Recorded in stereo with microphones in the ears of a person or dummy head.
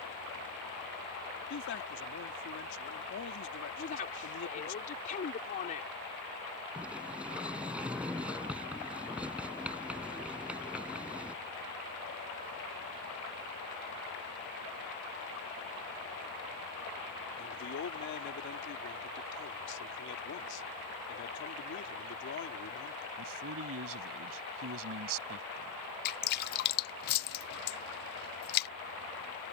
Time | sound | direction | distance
1.5 | a man speaking | 65° left (ahead or behind) | ?
3.8 | a woman speaking | 50° left (ahead or behind) | ?
6.8 | a sliding door | 10° right (ahead or behind) | ?
17.4 | a man speaking | 60° left (ahead or behind) | ?
23.2 | a man speaking | 75° right (ahead or behind) | ?
26.1 | dripping | 55° left (ahead or behind) | ?